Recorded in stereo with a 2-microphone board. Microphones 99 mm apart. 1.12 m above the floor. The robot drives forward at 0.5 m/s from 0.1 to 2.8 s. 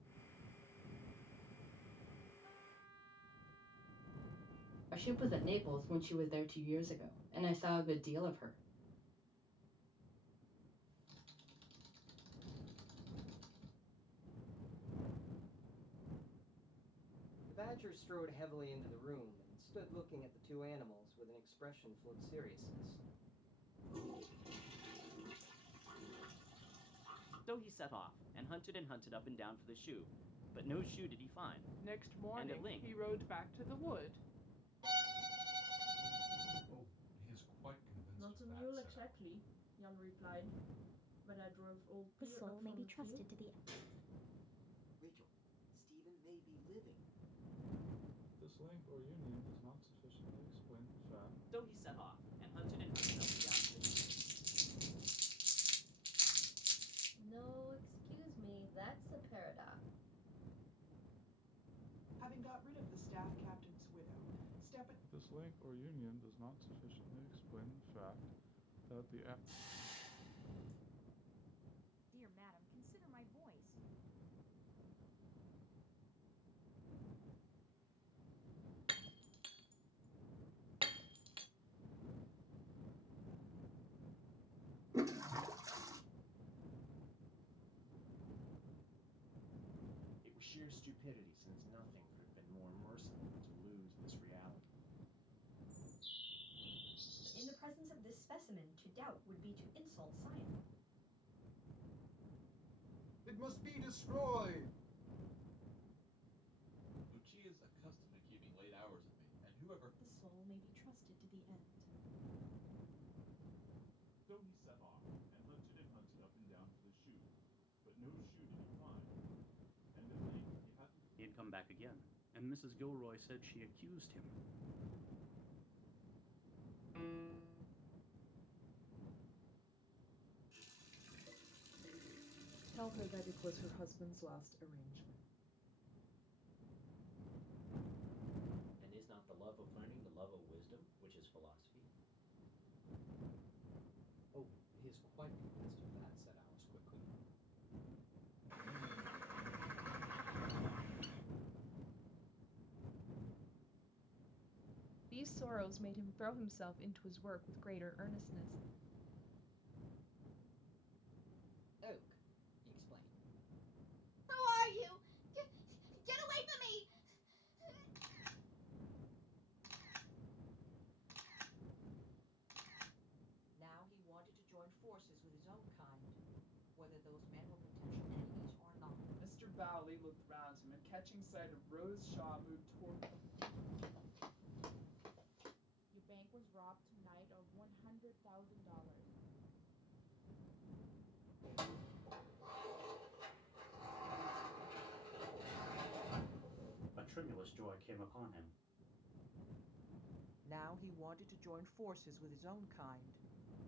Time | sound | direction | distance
2.4 | a trumpet | 80° right | 1.9 m
4.9 | a woman speaking | 70° right (ahead or behind) | 4 m
10.9 | typing on a keyboard | 70° right (ahead or behind) | 1.7 m
17.5 | a man speaking | 40° left (ahead or behind) | 1.7 m
23.9 | a toilet flushing | 70° right (ahead or behind) | 2.5 m
27.5 | a man speaking | 15° left (ahead or behind) | 0.5 m
31.8 | a woman speaking | 20° left (ahead or behind) | 0.6 m
34.8 | a violin | 45° right (ahead or behind) | 0.8 m
36.7 | a man speaking | 75° right (ahead or behind) | 4.5 m
38.2 | a woman speaking | 45° right (ahead or behind) | 2.5 m
42.2 | a woman speaking | 20° right (ahead or behind) | 0.5 m
43.7 | a gunshot | 55° right (ahead or behind) | 4 m
45.0 | a man speaking | 50° right (ahead or behind) | 2.5 m
48.3 | a man speaking | 70° right (ahead or behind) | 4 m
51.5 | a man speaking | centre (ahead or behind) | 2.0 m
53.0 | crumpling | 60° right (ahead or behind) | 1.2 m
57.2 | a woman speaking | 65° right (ahead or behind) | 2 m
62.2 | a woman speaking | 70° right (ahead or behind) | 4 m
65.0 | a man speaking | 15° right (ahead or behind) | 0.6 m
69.5 | a hiss | 70° right (ahead or behind) | 2 m
72.1 | a woman speaking | 25° right (ahead or behind) | 0.8 m
78.9 | breaking glass | 65° right (ahead or behind) | 0.5 m
84.9 | a toilet flushing | 35° right (ahead or behind) | 0.7 m
90.2 | a man speaking | 60° right (ahead or behind) | 1.1 m
95.7 | a bird | 65° left (ahead or behind) | 1.6 m
97.2 | a woman speaking | 60° right (ahead or behind) | 4 m
103.3 | a man speaking | 45° right (ahead or behind) | 1.4 m
107.1 | a man speaking | 70° right (ahead or behind) | 3.5 m
110.0 | a woman speaking | 80° right | 2.5 m
114.3 | a man speaking | 70° right (ahead or behind) | 1.5 m
121.2 | a man speaking | 15° right (ahead or behind) | 0.6 m
127.0 | a piano | 10° right (ahead or behind) | 0.8 m
130.5 | a running tap | 30° right (ahead or behind) | 1.1 m
132.7 | a woman speaking | 20° left (ahead or behind) | 1.5 m
138.8 | a man speaking | 60° right (ahead or behind) | 2 m
144.3 | a man speaking | 50° right (ahead or behind) | 4 m
148.5 | a bird | 20° right (ahead or behind) | 0.7 m
155.1 | a woman speaking | 10° left (ahead or behind) | 0.6 m
161.8 | a man speaking | 65° right (ahead or behind) | 1.1 m
164.3 | a shout | 35° right (ahead or behind) | 1.8 m
167.9 | a camera shutter | 25° right (ahead or behind) | 0.6 m
173.6 | a woman speaking | 70° right (ahead or behind) | 3 m
179.2 | a woman speaking | 80° right | 2.5 m
183.0 | running footsteps | 40° right (ahead or behind) | 1.9 m
185.9 | a woman speaking | 55° right (ahead or behind) | 0.5 m
191.4 | keys jangling | 45° right (ahead or behind) | 3.5 m
197.0 | a man speaking | 65° right (ahead or behind) | 2 m
200.4 | a woman speaking | 30° right (ahead or behind) | 0.5 m